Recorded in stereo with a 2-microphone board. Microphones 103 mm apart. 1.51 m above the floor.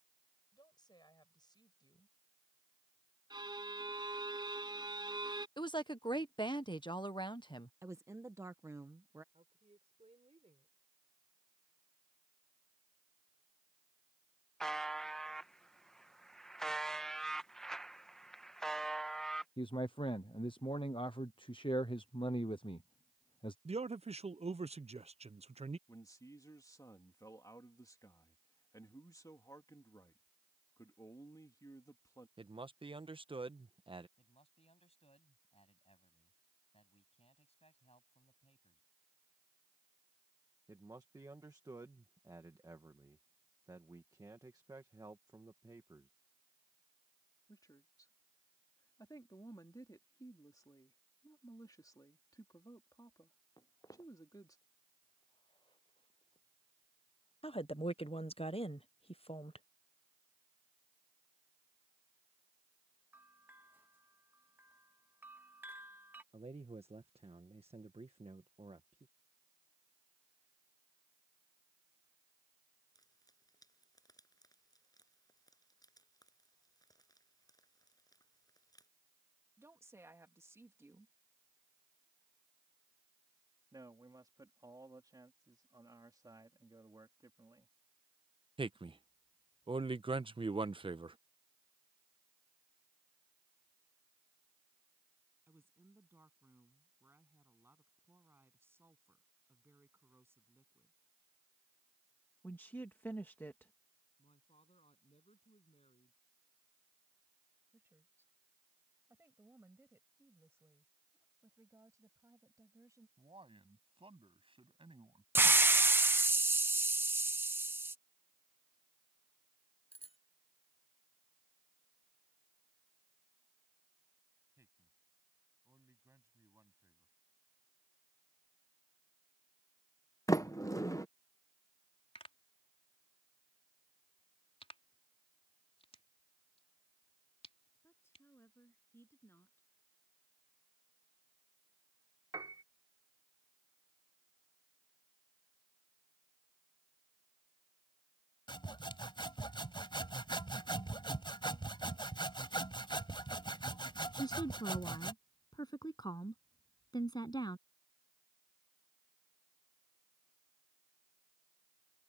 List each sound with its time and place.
0.5 s a woman speaking: 40° left (ahead or behind)
3.3 s a violin: 45° right (ahead or behind)
5.6 s a woman speaking: 50° left (ahead or behind)
7.8 s a woman speaking: 25° right (ahead or behind)
9.3 s a woman speaking: 85° right
14.6 s a buzzer: 5° left (ahead or behind)
19.6 s a man speaking: 55° left (ahead or behind)
23.6 s a man speaking: 85° right
25.9 s a man speaking: 35° left (ahead or behind)
32.4 s a man speaking: 55° right (ahead or behind)
34.2 s a man speaking: 75° left (ahead or behind)
40.7 s a man speaking: 35° right (ahead or behind)
47.5 s a woman speaking: 35° left (ahead or behind)
53.6 s footsteps: 40° left (ahead or behind); by 58.2 s 65° left (ahead or behind)
57.4 s a woman speaking: 65° left (ahead or behind)
63.1 s a bell: 20° right (ahead or behind)
66.3 s a man speaking: 75° right (ahead or behind)
73.0 s frying: 40° left (ahead or behind)
79.6 s a woman speaking: 25° right (ahead or behind)
83.7 s a man speaking: 40° right (ahead or behind)
88.6 s a man speaking: 55° right (ahead or behind)
95.5 s a woman speaking: 20° right (ahead or behind)
102.4 s a woman speaking: 20° left (ahead or behind)
104.2 s a woman speaking: 90° left
107.7 s a woman speaking: 20° right (ahead or behind)
111.4 s a woman speaking: 30° right (ahead or behind)
113.2 s a man speaking: 60° right (ahead or behind)
115.3 s a hiss: 20° right (ahead or behind)
119.9 s a bicycle bell: 70° left (ahead or behind)
124.6 s a man speaking: 25° right (ahead or behind)
130.3 s a sliding door: 30° left (ahead or behind)
132.2 s a pop: 70° left (ahead or behind)
137.8 s a woman speaking: 25° left (ahead or behind)
142.3 s a piano: 40° right (ahead or behind)
148.5 s sawing: 50° left (ahead or behind)
154.1 s a woman speaking: 40° left (ahead or behind)